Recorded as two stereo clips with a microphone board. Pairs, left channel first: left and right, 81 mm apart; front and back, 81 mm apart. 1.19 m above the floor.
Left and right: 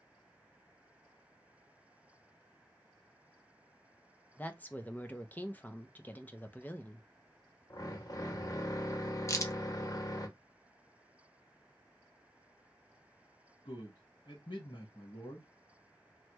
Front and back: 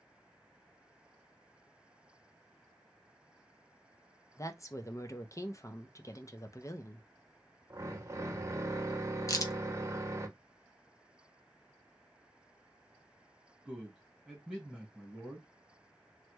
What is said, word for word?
That's where the murderer came from to get into the pavilion. Good. At midnight, my lord.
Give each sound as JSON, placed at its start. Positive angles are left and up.
{"t": 4.4, "sound": "a woman speaking", "azimuth_deg": 30, "distance_m": 0.5}
{"t": 7.7, "sound": "a drill", "azimuth_deg": 125, "distance_m": 0.8}
{"t": 9.3, "sound": "a crack", "azimuth_deg": 45, "distance_m": 0.5}
{"t": 13.7, "sound": "a man speaking", "azimuth_deg": 90, "distance_m": 1.5}